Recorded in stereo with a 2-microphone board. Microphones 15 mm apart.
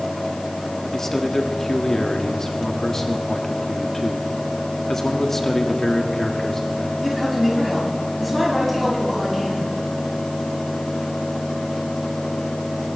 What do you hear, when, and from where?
0.9 s a man speaking: 30° left (ahead or behind), 1.6 m
7.0 s a man speaking: centre (ahead or behind), 6 m